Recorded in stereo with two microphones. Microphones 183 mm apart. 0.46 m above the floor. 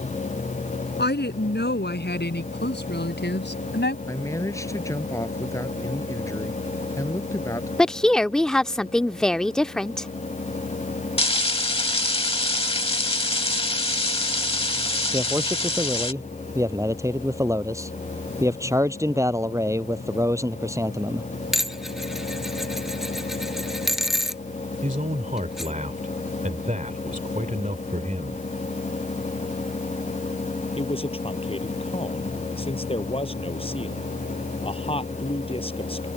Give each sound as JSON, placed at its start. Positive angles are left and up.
{"t": 1.0, "sound": "a woman speaking", "side_deg": 65}
{"t": 4.1, "sound": "a man speaking", "side_deg": 15}
{"t": 7.8, "sound": "a woman speaking", "side_deg": 5}
{"t": 11.2, "sound": "frying", "side_deg": 30}
{"t": 15.1, "sound": "a man speaking", "side_deg": -15}
{"t": 21.5, "sound": "dishes clattering", "side_deg": 0}
{"t": 24.8, "sound": "a man speaking", "side_deg": -45}
{"t": 30.8, "sound": "a man speaking", "side_deg": 30}